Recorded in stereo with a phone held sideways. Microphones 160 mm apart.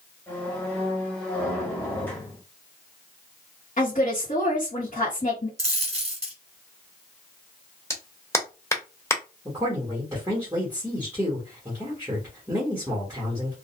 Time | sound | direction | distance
0.3 | a squeak | 10° left (ahead or behind) | 1.8 m
3.8 | a woman speaking | 55° left (ahead or behind) | 1.1 m
5.6 | a dropped coin | 40° right (ahead or behind) | 1.3 m
7.9 | a clap | 15° left (ahead or behind) | 0.8 m
9.4 | a man speaking | 15° right (ahead or behind) | 1.5 m